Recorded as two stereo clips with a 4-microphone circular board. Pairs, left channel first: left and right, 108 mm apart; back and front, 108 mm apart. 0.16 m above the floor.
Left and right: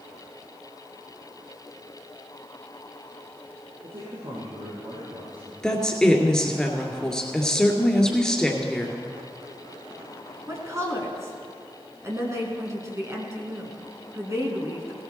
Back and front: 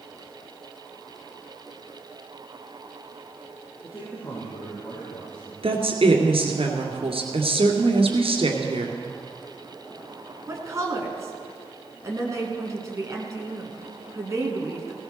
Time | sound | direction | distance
3.8 | a man speaking | 125° right | 4.5 m
5.6 | a woman speaking | 5° left | 2 m
10.5 | a woman speaking | 45° right | 2 m